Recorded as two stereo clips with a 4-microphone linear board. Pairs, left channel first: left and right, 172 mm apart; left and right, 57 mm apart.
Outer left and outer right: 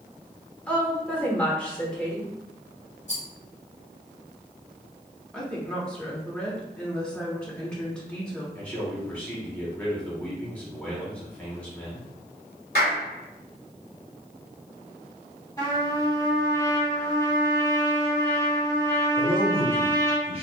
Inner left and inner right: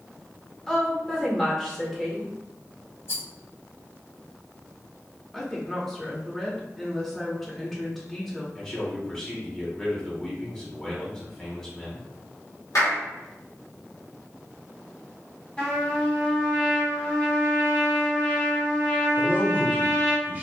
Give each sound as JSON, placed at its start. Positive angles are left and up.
{"t": 0.7, "sound": "a woman speaking", "side_deg": 5, "distance_m": 1.1}
{"t": 3.1, "sound": "a rattle", "side_deg": 40, "distance_m": 1.0}
{"t": 5.3, "sound": "a woman speaking", "side_deg": 5, "distance_m": 1.0}
{"t": 8.6, "sound": "a man speaking", "side_deg": 10, "distance_m": 1.3}
{"t": 12.8, "sound": "a clap", "side_deg": 65, "distance_m": 1.5}
{"t": 15.6, "sound": "a trumpet", "side_deg": 20, "distance_m": 1.5}
{"t": 19.2, "sound": "a man speaking", "side_deg": -35, "distance_m": 1.2}